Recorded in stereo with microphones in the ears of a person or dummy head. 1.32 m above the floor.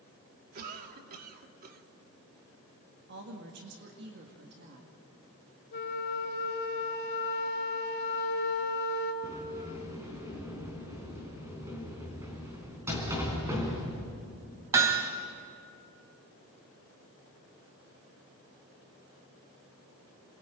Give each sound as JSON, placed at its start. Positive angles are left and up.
{"t": 0.6, "sound": "a cough", "side_deg": -50, "distance_m": 2.5}
{"t": 3.1, "sound": "a woman speaking", "side_deg": -55, "distance_m": 2.0}
{"t": 5.7, "sound": "a flute", "side_deg": 65, "distance_m": 4.0}
{"t": 9.2, "sound": "a sliding door", "side_deg": -15, "distance_m": 4.5}
{"t": 14.7, "sound": "hammering", "side_deg": -15, "distance_m": 2.0}